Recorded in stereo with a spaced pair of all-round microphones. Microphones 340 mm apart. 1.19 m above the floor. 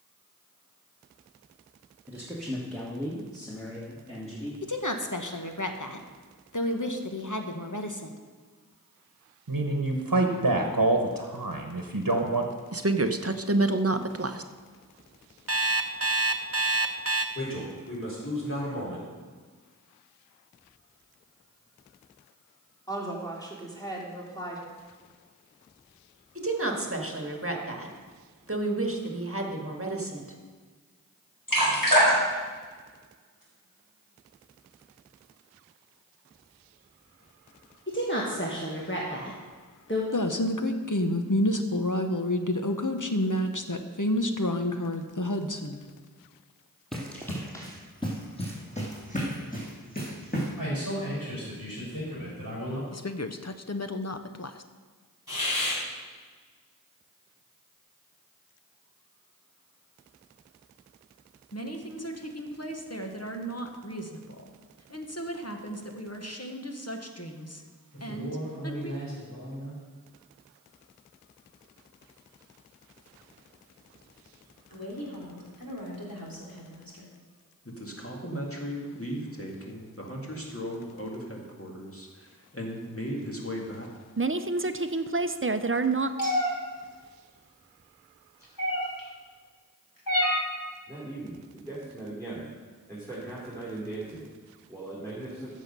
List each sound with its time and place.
2.1 s a man speaking: 5° right (ahead or behind), 1.3 m; by 4.5 s 20° left (ahead or behind), 3 m
4.6 s a woman speaking: 60° left (ahead or behind), 1.0 m
9.5 s a man speaking: 75° right (ahead or behind), 1.0 m
12.7 s a woman speaking: 45° right (ahead or behind), 0.7 m
15.5 s an alarm clock: 45° right (ahead or behind), 0.7 m
17.4 s a man speaking: 35° left (ahead or behind), 4.5 m
22.9 s a woman speaking: 10° left (ahead or behind), 2.5 m
26.4 s a woman speaking: 40° right (ahead or behind), 1.6 m
31.5 s dripping: 85° left, 4.5 m
37.9 s a woman speaking: 35° left (ahead or behind), 1.3 m
40.1 s a woman speaking: 60° left (ahead or behind), 0.9 m
46.9 s running footsteps: centre (ahead or behind), 2 m; by 50.5 s 30° left (ahead or behind), 4 m
50.6 s a man speaking: 85° left, 5 m
52.9 s a woman speaking: 50° left (ahead or behind), 0.6 m
55.3 s a hiss: 65° left (ahead or behind), 4.5 m
61.5 s a woman speaking: 45° left (ahead or behind), 1.2 m
67.9 s a man speaking: 75° left (ahead or behind), 5 m
74.7 s a woman speaking: 80° left, 3 m
77.7 s a man speaking: 40° left (ahead or behind), 2.0 m
84.2 s a woman speaking: 35° right (ahead or behind), 0.6 m
86.2 s a cat meowing: 75° left (ahead or behind), 2 m
90.9 s a man speaking: 10° left (ahead or behind), 3 m